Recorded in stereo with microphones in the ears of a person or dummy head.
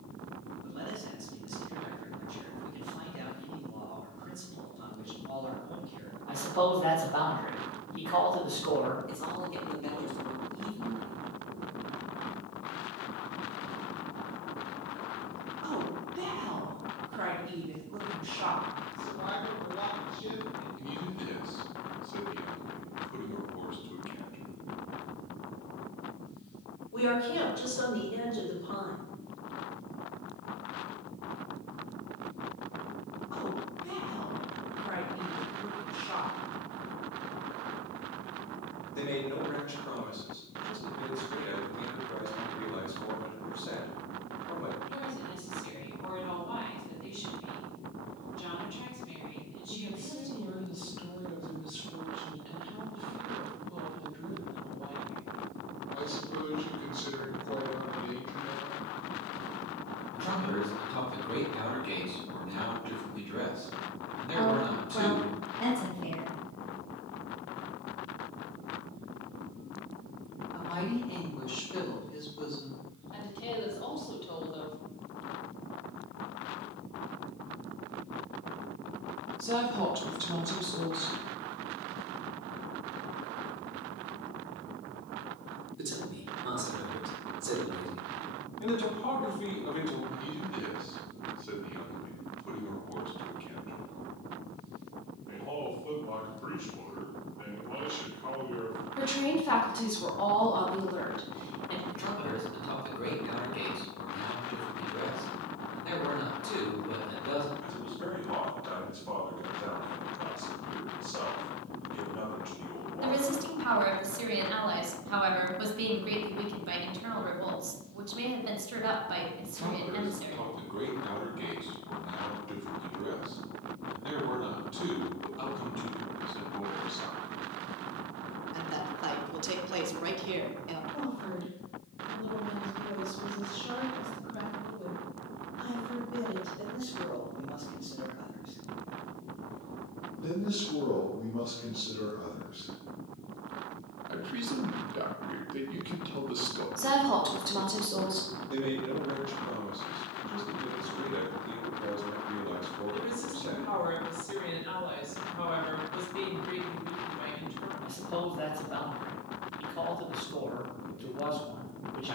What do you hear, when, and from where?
0.6 s a man speaking: 55° right (ahead or behind), 0.6 m
6.3 s a man speaking: 30° left (ahead or behind), 1.6 m
9.1 s a man speaking: 40° left (ahead or behind), 1.1 m
15.6 s a woman speaking: 30° right (ahead or behind), 0.5 m
18.9 s a woman speaking: 35° left (ahead or behind), 0.5 m
20.8 s a man speaking: 45° left (ahead or behind), 0.9 m
26.9 s a woman speaking: 60° left (ahead or behind), 1.0 m
33.3 s a woman speaking: 20° left (ahead or behind), 1.7 m
39.0 s a man speaking: 15° left (ahead or behind), 0.9 m
44.9 s a woman speaking: 35° left (ahead or behind), 1.9 m
49.7 s a woman speaking: centre (ahead or behind), 1.9 m
55.9 s a man speaking: 30° left (ahead or behind), 1.5 m
60.1 s a man speaking: 45° left (ahead or behind), 2.0 m
64.3 s a woman speaking: 15° left (ahead or behind), 1.3 m
70.5 s a woman speaking: 25° left (ahead or behind), 1.4 m
73.1 s a woman speaking: 20° left (ahead or behind), 1.0 m
79.4 s a woman speaking: 25° right (ahead or behind), 0.5 m
85.8 s a man speaking: 50° right (ahead or behind), 0.8 m
88.6 s a man speaking: 30° left (ahead or behind), 1.2 m
90.1 s a man speaking: 5° left (ahead or behind), 0.9 m
95.3 s a man speaking: 20° left (ahead or behind), 1.8 m
99.0 s a woman speaking: 25° left (ahead or behind), 1.0 m
101.9 s a man speaking: 45° left (ahead or behind), 1.0 m
107.6 s a man speaking: 5° left (ahead or behind), 1.8 m
113.0 s a woman speaking: 80° right, 0.8 m
119.5 s a man speaking: 30° right (ahead or behind), 0.8 m
125.4 s a man speaking: 25° left (ahead or behind), 1.1 m
128.5 s a woman speaking: 80° right, 0.6 m
130.9 s a woman speaking: 45° left (ahead or behind), 2.0 m
136.5 s a man speaking: 50° left (ahead or behind), 1.3 m
140.2 s a man speaking: 35° left (ahead or behind), 1.3 m
144.1 s a man speaking: 45° right (ahead or behind), 0.5 m
146.8 s a woman speaking: 15° right (ahead or behind), 0.6 m
148.5 s a man speaking: 40° right (ahead or behind), 0.6 m
152.9 s a woman speaking: 45° left (ahead or behind), 1.6 m
157.8 s a man speaking: 10° left (ahead or behind), 1.1 m